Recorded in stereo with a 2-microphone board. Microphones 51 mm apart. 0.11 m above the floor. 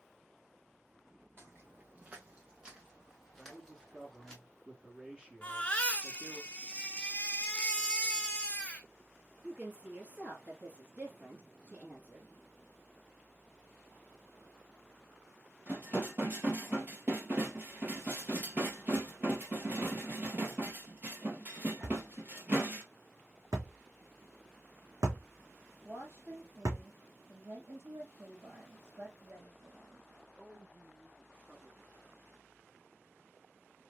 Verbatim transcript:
I discovered with the ratio that there were... You can see yourself that this is different, he answered. Washed and clean, and went into your tin barn and slept ready for them. Oh,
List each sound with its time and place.
1.4 s footsteps: 40° right (ahead or behind), 1.6 m; by 4.4 s 10° left (ahead or behind), 1.7 m
3.4 s a man speaking: 15° right (ahead or behind), 1.1 m
5.4 s a baby crying: 30° left (ahead or behind), 0.7 m
9.4 s a woman speaking: 30° right (ahead or behind), 1.8 m
15.7 s dishes clattering: 35° right (ahead or behind), 1.9 m
21.8 s a thud: 80° right, 2.5 m
25.8 s a woman speaking: 45° right (ahead or behind), 3 m
30.4 s a woman speaking: 20° right (ahead or behind), 1.1 m